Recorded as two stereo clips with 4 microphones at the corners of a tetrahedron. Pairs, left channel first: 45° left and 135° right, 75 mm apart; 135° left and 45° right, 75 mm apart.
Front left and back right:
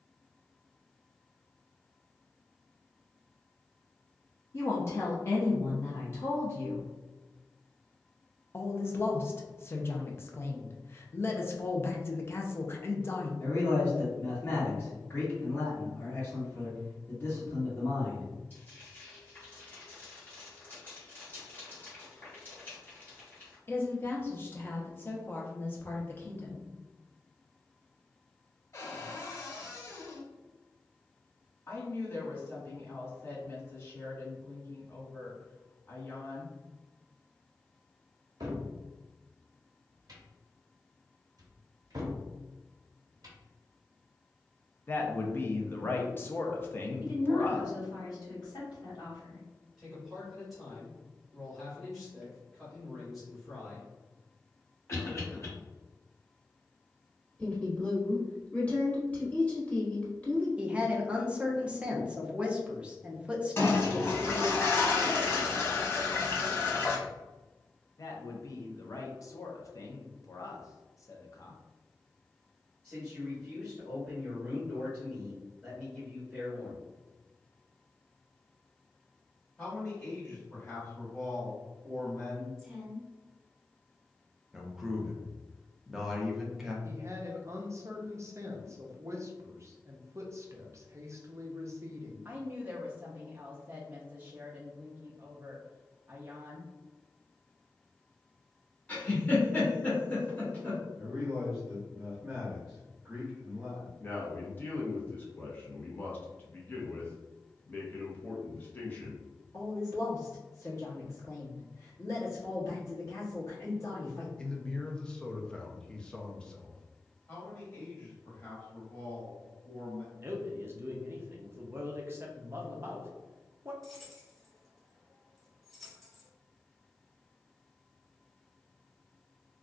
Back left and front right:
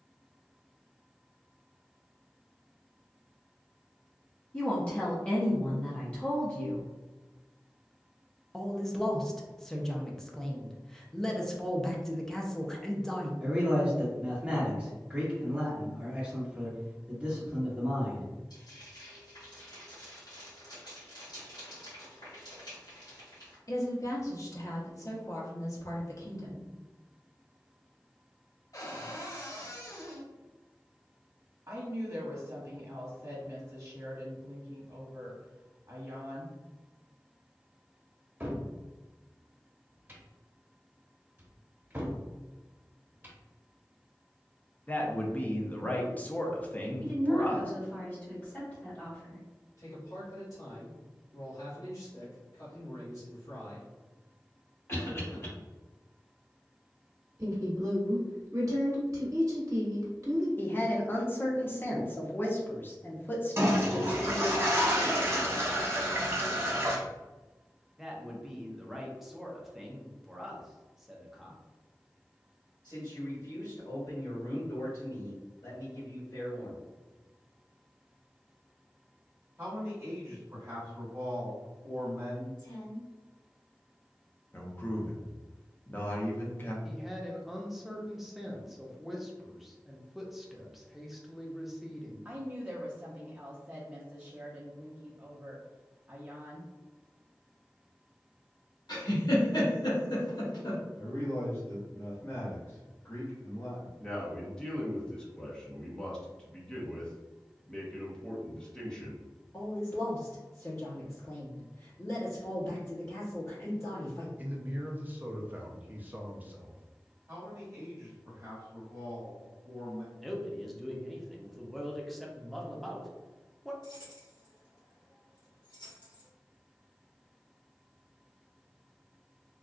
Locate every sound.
4.5 s a woman speaking: 70° left, 0.6 m
8.5 s a man speaking: 55° left, 0.5 m
13.4 s a man speaking: 15° left, 1.2 m
18.5 s frying: 110° left, 1.8 m
23.7 s a woman speaking: 100° left, 0.8 m
28.7 s a cupboard door: 95° left, 0.8 m
31.7 s a woman speaking: 5° right, 1.6 m
38.4 s a cupboard door: 110° right, 0.8 m
44.9 s a man speaking: 80° left, 0.5 m
47.0 s a woman speaking: 70° left, 1.6 m
49.8 s a man speaking: 135° left, 1.3 m
54.9 s a cough: 90° left, 1.9 m
57.4 s a woman speaking: 20° right, 1.2 m
60.6 s a woman speaking: 160° left, 0.6 m
63.6 s a toilet flushing: straight ahead, 0.8 m
68.0 s a man speaking: 40° left, 0.6 m
72.8 s a man speaking: 120° left, 2.0 m
79.6 s a man speaking: 10° right, 1.3 m
82.6 s a woman speaking: 130° left, 1.9 m
84.5 s a man speaking: 140° left, 0.7 m
86.8 s a woman speaking: 130° right, 0.6 m
92.2 s a woman speaking: 95° right, 0.6 m
98.9 s a giggle: 115° left, 1.1 m
101.0 s a man speaking: 150° left, 1.1 m
104.0 s a man speaking: 65° left, 0.8 m
109.5 s a man speaking: 90° left, 1.5 m
114.4 s a man speaking: 20° right, 0.5 m
117.3 s a man speaking: 10° right, 1.4 m
120.2 s a man speaking: 135° right, 0.6 m
123.8 s keys jangling: 135° left, 1.1 m